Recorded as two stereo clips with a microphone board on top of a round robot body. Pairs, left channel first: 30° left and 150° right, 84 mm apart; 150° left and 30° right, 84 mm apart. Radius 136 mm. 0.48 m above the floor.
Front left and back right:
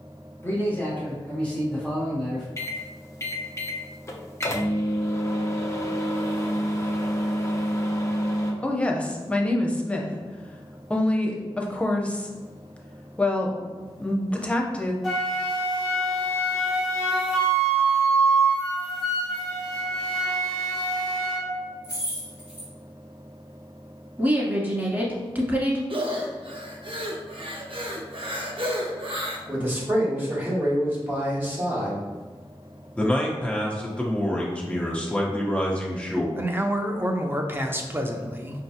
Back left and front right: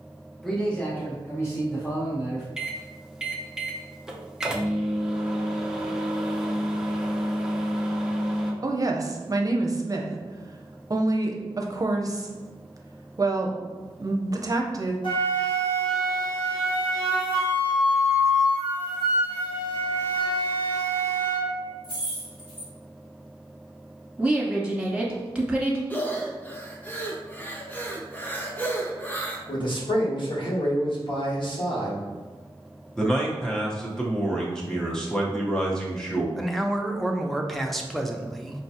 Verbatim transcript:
Three days after, I received the following letter from Oh yes, my name is Smith. Only, of course, well, the tactic... We originated to put it... with the spring, Sir Henry was by his side. The night passed at the moorings near a slightly rising shore. An hour or more passed pleasantly.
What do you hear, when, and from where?
0.4 s a man speaking: 65° left, 1.1 m; by 2.5 s 115° left, 1.7 m
2.6 s a microwave: 45° left, 0.8 m
8.6 s a woman speaking: 40° right, 0.8 m
15.0 s a flute: 120° left, 1.8 m
21.8 s keys jangling: 135° left, 1.9 m
24.2 s a woman speaking: 95° right, 1.4 m
25.9 s breathing: 140° right, 0.8 m
29.5 s a man speaking: 145° left, 1.6 m
33.0 s a man speaking: 80° left, 1.1 m
36.4 s a man speaking: 125° right, 0.7 m